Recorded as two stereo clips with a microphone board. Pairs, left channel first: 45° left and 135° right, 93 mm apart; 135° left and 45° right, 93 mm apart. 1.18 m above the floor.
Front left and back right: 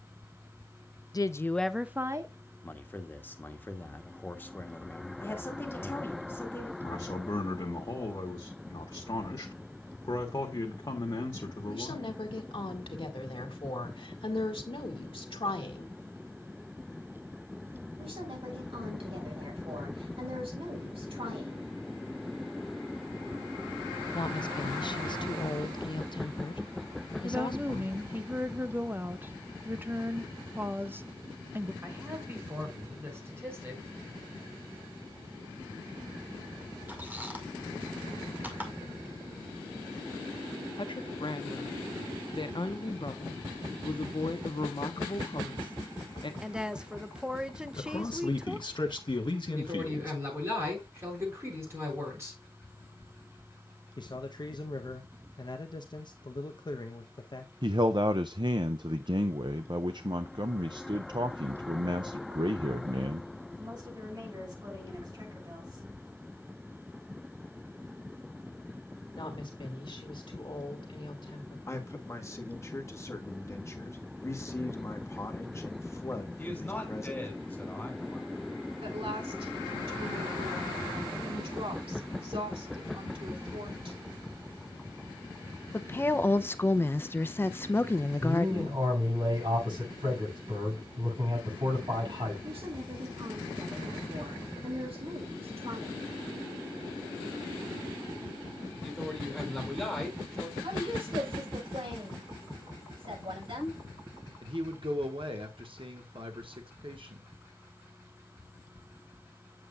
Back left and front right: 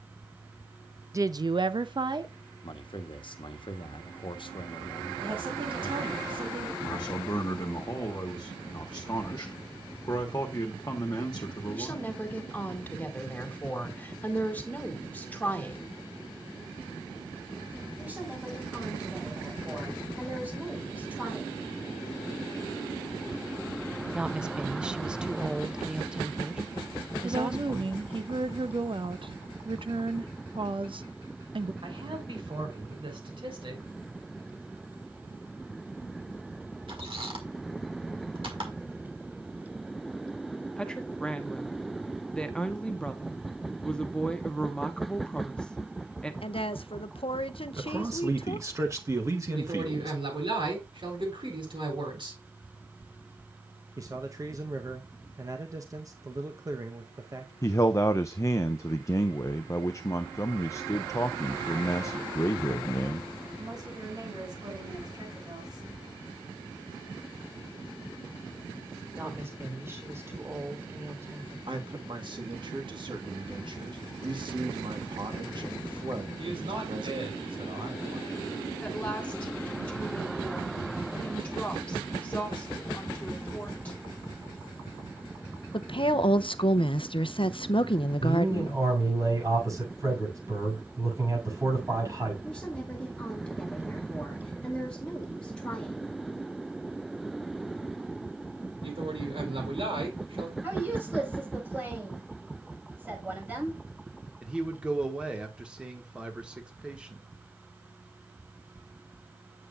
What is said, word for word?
Did you ever fight? Money for this, money for that, horse for everyone. You have something to tell me. Something I saw Bernard in the hall. I was not astonished, for I thought he had come in answer to the law. We shall never get on together, therefore, and there's no use trying. We shall never get on together, therefore, and there's no use trying. Thought Miss Benny she was too old and ill-tempered. Without moving, he heard her go out, return, pause, and go. I have before me the statistic. Patrick Bradley, their only brother, was a boy of remarkable promise. And, and as for the porridge and cheese across Lethe stretched the Elysian fields. Before you and La Moulai shall give credence to my words. He saw the trees and river, and at a distance the little clearing with the thatch. He held out his hand to the gangway by which Montgomery stood talking to a massive gray-haired man. Most of the remainder is floating in his treasure bells. Not Miss Benny, she was too old and ill-tempered. I put my signature to certain indentures, received my pottage, and fled. He is not dead, said I. At last he came to a little door, and then drops, exhausted, onto a thwart. The pale old schoolmaster sat smoking in the garden. The Union army lay opposite Fredericksburg, looking at the fortified height. We shall never get on together, therefore, and there's no use trying. Before you and La Moulai. How useless is the plane, said one of them. He would go away after seeing five or six patients.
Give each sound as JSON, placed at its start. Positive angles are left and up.
{"t": 1.1, "sound": "a woman speaking", "azimuth_deg": 5, "distance_m": 0.6}
{"t": 2.6, "sound": "a man speaking", "azimuth_deg": 115, "distance_m": 1.1}
{"t": 5.2, "sound": "a woman speaking", "azimuth_deg": -20, "distance_m": 2.0}
{"t": 6.8, "sound": "a man speaking", "azimuth_deg": 85, "distance_m": 1.3}
{"t": 11.7, "sound": "a woman speaking", "azimuth_deg": 60, "distance_m": 1.9}
{"t": 18.0, "sound": "a woman speaking", "azimuth_deg": -120, "distance_m": 5.5}
{"t": 24.1, "sound": "a woman speaking", "azimuth_deg": 35, "distance_m": 0.6}
{"t": 27.2, "sound": "a woman speaking", "azimuth_deg": -65, "distance_m": 0.7}
{"t": 31.8, "sound": "a man speaking", "azimuth_deg": -70, "distance_m": 3.5}
{"t": 36.9, "sound": "a squeak", "azimuth_deg": -65, "distance_m": 1.9}
{"t": 40.8, "sound": "a woman speaking", "azimuth_deg": 55, "distance_m": 0.9}
{"t": 46.4, "sound": "a woman speaking", "azimuth_deg": 145, "distance_m": 0.6}
{"t": 47.8, "sound": "a man speaking", "azimuth_deg": 10, "distance_m": 1.2}
{"t": 49.5, "sound": "a man speaking", "azimuth_deg": -75, "distance_m": 7.0}
{"t": 54.0, "sound": "a man speaking", "azimuth_deg": 5, "distance_m": 0.9}
{"t": 57.6, "sound": "a man speaking", "azimuth_deg": -170, "distance_m": 0.5}
{"t": 63.6, "sound": "a woman speaking", "azimuth_deg": -90, "distance_m": 6.0}
{"t": 69.2, "sound": "a woman speaking", "azimuth_deg": 10, "distance_m": 1.9}
{"t": 71.7, "sound": "a man speaking", "azimuth_deg": -15, "distance_m": 1.6}
{"t": 76.4, "sound": "a man speaking", "azimuth_deg": -30, "distance_m": 4.0}
{"t": 78.8, "sound": "a woman speaking", "azimuth_deg": -150, "distance_m": 3.0}
{"t": 85.7, "sound": "a woman speaking", "azimuth_deg": 110, "distance_m": 0.5}
{"t": 88.2, "sound": "a man speaking", "azimuth_deg": -100, "distance_m": 7.0}
{"t": 92.4, "sound": "a woman speaking", "azimuth_deg": -145, "distance_m": 1.9}
{"t": 98.8, "sound": "a man speaking", "azimuth_deg": -45, "distance_m": 4.0}
{"t": 100.6, "sound": "a woman speaking", "azimuth_deg": -115, "distance_m": 5.5}
{"t": 104.4, "sound": "a man speaking", "azimuth_deg": -125, "distance_m": 1.4}